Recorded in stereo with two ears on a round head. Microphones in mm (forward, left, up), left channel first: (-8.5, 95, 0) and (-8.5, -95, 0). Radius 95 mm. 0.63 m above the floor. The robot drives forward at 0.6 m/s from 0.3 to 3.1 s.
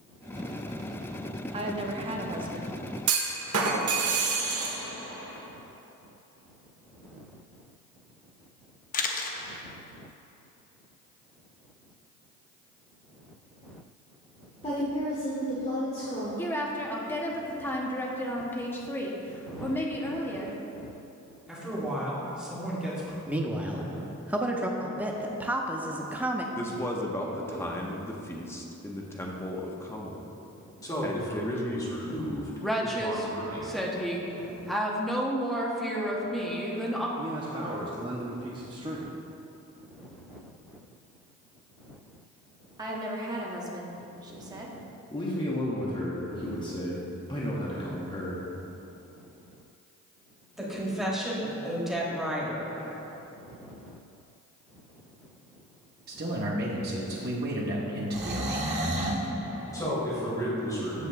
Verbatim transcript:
I've never had a husband. By comparison with the blotted scroll. Hereafter, I'll get up at the time directed on page three, or maybe earlier. After a while, someone gets... Meanwhile, how about a drop of bet that Papa's is a comic? This was about the time of the feast in the Temple of Kamo. So, and if the really is removed... Wretches, said he, have no more fear of me than I. He has powers to lend them a piece of string. I've never had a husband, she said. Leave me alone with her, he would say. I know how to comfort her. The Confession of Odette Rider. Still in our bathing suits, we waded out into the ocean. So, if a rib was removed,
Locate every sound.
1.5 s a woman speaking: 25° right (ahead or behind), 0.6 m; by 2.8 s 20° right (ahead or behind), 0.8 m
3.1 s a clunk: 75° right (ahead or behind), 1.2 m
8.9 s a camera shutter: 40° left (ahead or behind), 0.7 m
14.6 s a woman speaking: 30° left (ahead or behind), 1.5 m
16.4 s a woman speaking: 10° left (ahead or behind), 0.9 m
21.5 s a man speaking: 5° right (ahead or behind), 1.7 m
23.3 s a man speaking: 5° right (ahead or behind), 0.8 m
24.8 s a woman speaking: 10° right (ahead or behind), 0.5 m
26.6 s a man speaking: 10° left (ahead or behind), 0.6 m
30.8 s a man speaking: 15° left (ahead or behind), 1.2 m
32.6 s a woman speaking: centre (ahead or behind), 0.9 m
37.2 s a man speaking: 25° right (ahead or behind), 0.7 m
42.8 s a woman speaking: 20° right (ahead or behind), 1.0 m
45.1 s a man speaking: 20° left (ahead or behind), 0.9 m
50.6 s a woman speaking: centre (ahead or behind), 1.3 m
56.1 s a man speaking: 50° right (ahead or behind), 1.0 m
58.1 s snoring: 35° right (ahead or behind), 1.1 m
59.7 s a man speaking: 15° left (ahead or behind), 2.5 m